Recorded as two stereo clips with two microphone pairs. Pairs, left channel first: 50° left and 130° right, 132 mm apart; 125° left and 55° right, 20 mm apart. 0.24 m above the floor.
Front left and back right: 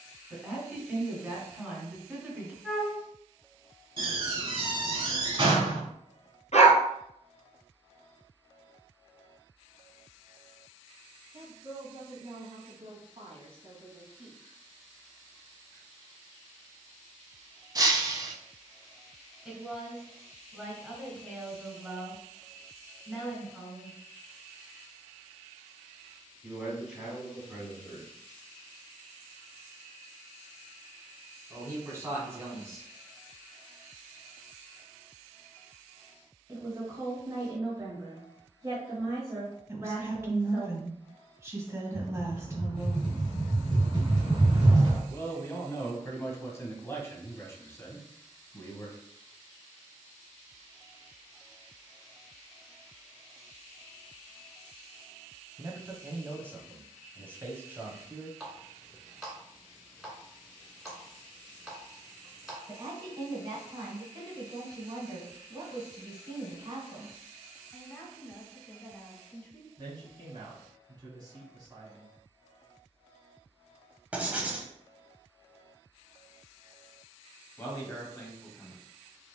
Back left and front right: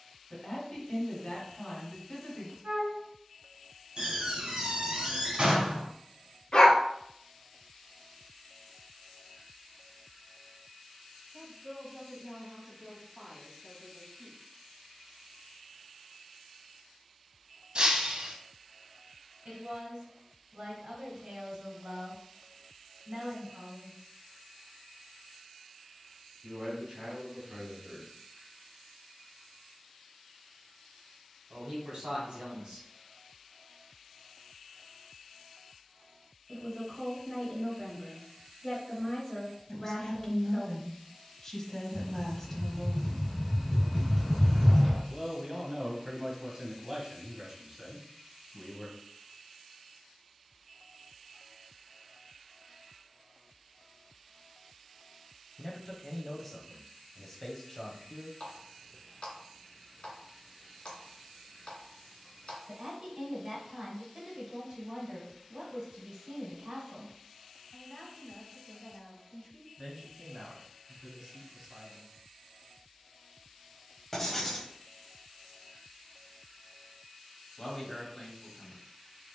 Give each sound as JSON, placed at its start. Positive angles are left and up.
{"t": 0.3, "sound": "a woman speaking", "azimuth_deg": 155, "distance_m": 1.9}
{"t": 2.6, "sound": "a flute", "azimuth_deg": -45, "distance_m": 2.5}
{"t": 4.0, "sound": "a door slam", "azimuth_deg": -85, "distance_m": 1.2}
{"t": 6.5, "sound": "a dog barking", "azimuth_deg": 85, "distance_m": 1.1}
{"t": 11.3, "sound": "a woman speaking", "azimuth_deg": -130, "distance_m": 1.4}
{"t": 17.8, "sound": "breaking glass", "azimuth_deg": -75, "distance_m": 0.7}
{"t": 19.4, "sound": "a woman speaking", "azimuth_deg": -45, "distance_m": 2.5}
{"t": 26.4, "sound": "a man speaking", "azimuth_deg": -50, "distance_m": 2.0}
{"t": 31.5, "sound": "a man speaking", "azimuth_deg": -70, "distance_m": 1.8}
{"t": 36.5, "sound": "a woman speaking", "azimuth_deg": -165, "distance_m": 1.7}
{"t": 39.7, "sound": "a woman speaking", "azimuth_deg": 180, "distance_m": 1.1}
{"t": 41.9, "sound": "a rattle", "azimuth_deg": -160, "distance_m": 1.9}
{"t": 45.1, "sound": "a man speaking", "azimuth_deg": -10, "distance_m": 1.1}
{"t": 55.6, "sound": "a man speaking", "azimuth_deg": -160, "distance_m": 1.0}
{"t": 58.4, "sound": "a running tap", "azimuth_deg": 145, "distance_m": 1.6}
{"t": 62.7, "sound": "a woman speaking", "azimuth_deg": -85, "distance_m": 1.8}
{"t": 67.7, "sound": "a woman speaking", "azimuth_deg": 125, "distance_m": 1.8}
{"t": 69.8, "sound": "a man speaking", "azimuth_deg": -85, "distance_m": 1.5}
{"t": 74.1, "sound": "writing", "azimuth_deg": 180, "distance_m": 1.0}
{"t": 77.6, "sound": "a man speaking", "azimuth_deg": 95, "distance_m": 1.5}